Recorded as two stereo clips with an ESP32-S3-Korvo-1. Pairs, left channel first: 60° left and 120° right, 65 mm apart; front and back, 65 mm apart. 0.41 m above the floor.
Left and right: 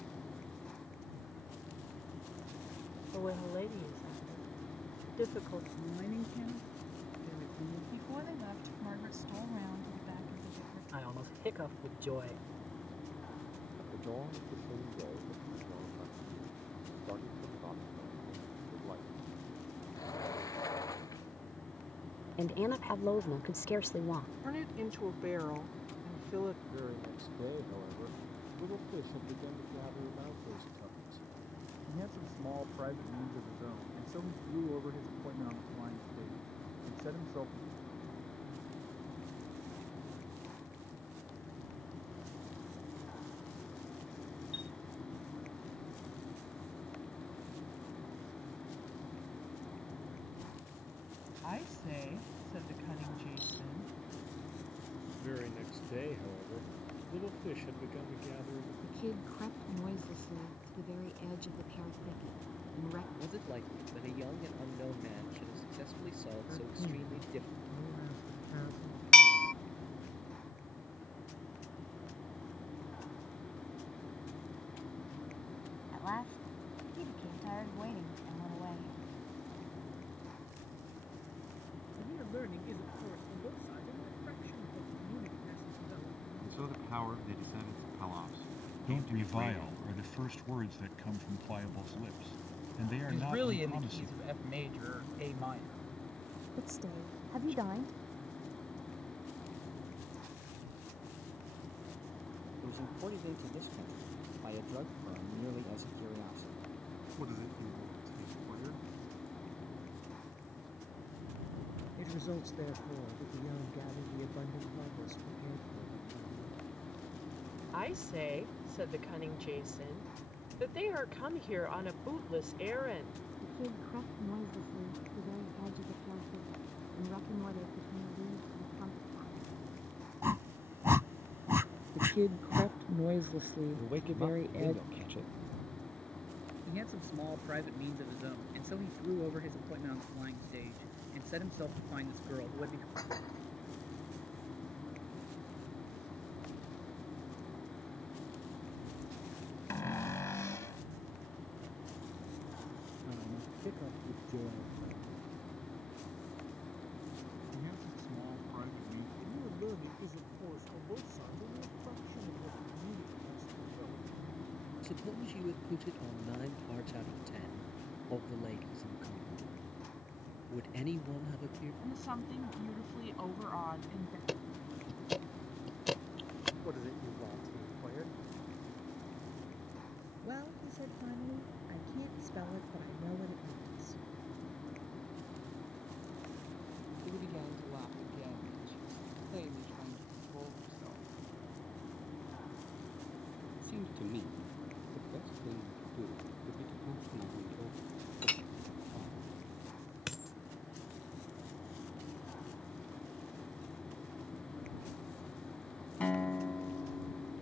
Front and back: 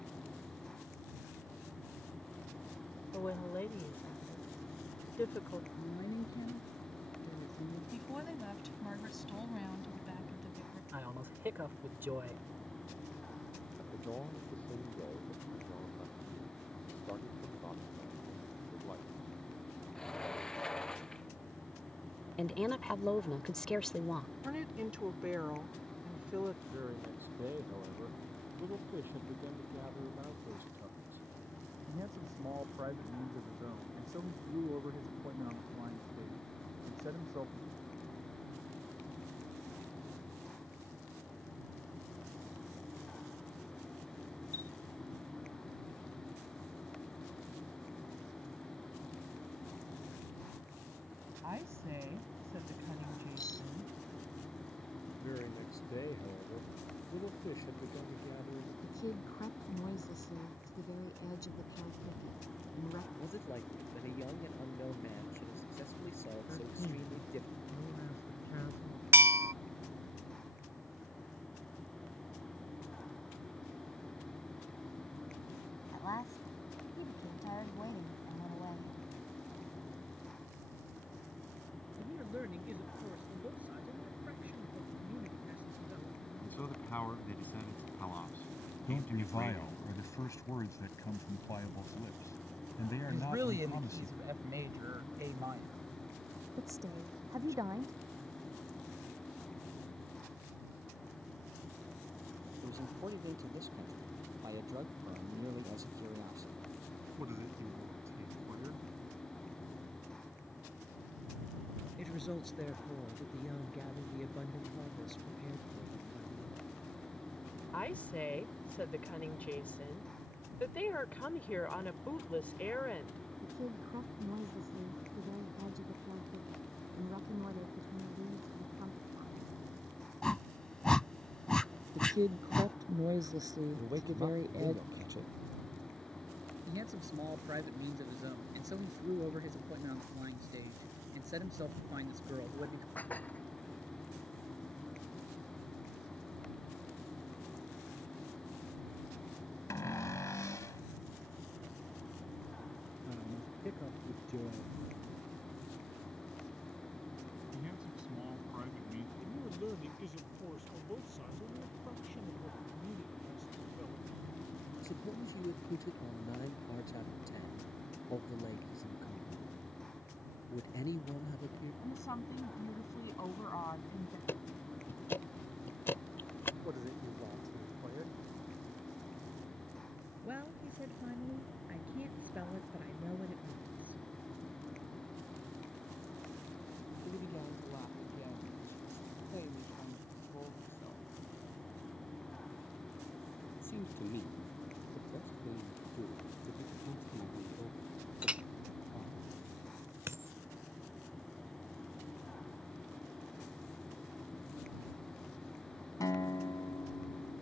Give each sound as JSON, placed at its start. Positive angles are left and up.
{"t": 3.1, "sound": "a woman speaking", "azimuth_deg": 40}
{"t": 5.7, "sound": "a woman speaking", "azimuth_deg": 0}
{"t": 7.9, "sound": "a woman speaking", "azimuth_deg": -90}
{"t": 10.9, "sound": "a man speaking", "azimuth_deg": -155}
{"t": 13.8, "sound": "a man speaking", "azimuth_deg": -70}
{"t": 19.9, "sound": "a sliding door", "azimuth_deg": 80}
{"t": 22.4, "sound": "a woman speaking", "azimuth_deg": 75}
{"t": 24.4, "sound": "a woman speaking", "azimuth_deg": -145}
{"t": 26.6, "sound": "a man speaking", "azimuth_deg": -125}
{"t": 31.9, "sound": "a man speaking", "azimuth_deg": -150}
{"t": 44.5, "sound": "a chime", "azimuth_deg": 165}
{"t": 51.4, "sound": "a woman speaking", "azimuth_deg": 140}
{"t": 53.4, "sound": "cutlery clinking", "azimuth_deg": 0}
{"t": 55.2, "sound": "a man speaking", "azimuth_deg": -20}
{"t": 58.8, "sound": "a woman speaking", "azimuth_deg": -10}
{"t": 63.2, "sound": "a man speaking", "azimuth_deg": -50}
{"t": 66.5, "sound": "a man speaking", "azimuth_deg": 45}
{"t": 69.1, "sound": "a bell", "azimuth_deg": 135}
{"t": 75.9, "sound": "a woman speaking", "azimuth_deg": -5}
{"t": 82.0, "sound": "a man speaking", "azimuth_deg": 115}
{"t": 86.4, "sound": "a man speaking", "azimuth_deg": -60}
{"t": 88.9, "sound": "a man speaking", "azimuth_deg": -25}
{"t": 93.1, "sound": "a woman speaking", "azimuth_deg": 175}
{"t": 96.6, "sound": "a woman speaking", "azimuth_deg": -155}
{"t": 102.6, "sound": "a man speaking", "azimuth_deg": -160}
{"t": 107.2, "sound": "a man speaking", "azimuth_deg": -145}
{"t": 112.0, "sound": "a woman speaking", "azimuth_deg": 85}
{"t": 117.7, "sound": "a woman speaking", "azimuth_deg": -50}
{"t": 123.4, "sound": "a woman speaking", "azimuth_deg": 175}
{"t": 130.2, "sound": "a whoosh", "azimuth_deg": -80}
{"t": 131.9, "sound": "a woman speaking", "azimuth_deg": -175}
{"t": 133.8, "sound": "a man speaking", "azimuth_deg": 175}
{"t": 136.7, "sound": "a man speaking", "azimuth_deg": -170}
{"t": 142.9, "sound": "dishes clattering", "azimuth_deg": 60}
{"t": 149.7, "sound": "a cupboard door", "azimuth_deg": 25}
{"t": 153.1, "sound": "a man speaking", "azimuth_deg": -85}
{"t": 157.5, "sound": "a man speaking", "azimuth_deg": -110}
{"t": 159.2, "sound": "a man speaking", "azimuth_deg": -90}
{"t": 164.8, "sound": "a man speaking", "azimuth_deg": -20}
{"t": 171.8, "sound": "a woman speaking", "azimuth_deg": -30}
{"t": 174.3, "sound": "ticking", "azimuth_deg": -30}
{"t": 176.6, "sound": "a man speaking", "azimuth_deg": 160}
{"t": 180.2, "sound": "a woman speaking", "azimuth_deg": -115}
{"t": 187.1, "sound": "a woman speaking", "azimuth_deg": -50}
{"t": 193.6, "sound": "a man speaking", "azimuth_deg": -55}
{"t": 198.2, "sound": "a clink", "azimuth_deg": 120}
{"t": 200.1, "sound": "a dropped coin", "azimuth_deg": 160}
{"t": 206.0, "sound": "a guitar", "azimuth_deg": -5}